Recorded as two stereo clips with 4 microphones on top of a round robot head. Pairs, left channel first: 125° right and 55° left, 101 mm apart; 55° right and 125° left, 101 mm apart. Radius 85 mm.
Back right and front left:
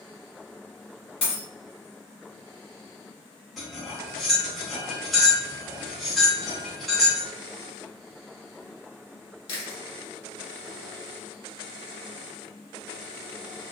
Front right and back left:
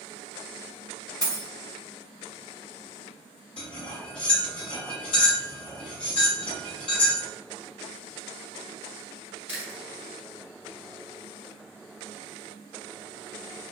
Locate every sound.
1.2 s a dropped coin: 105° right, 1.3 m
3.6 s cutlery clinking: 35° right, 0.7 m
9.5 s chewing: 160° right, 1.2 m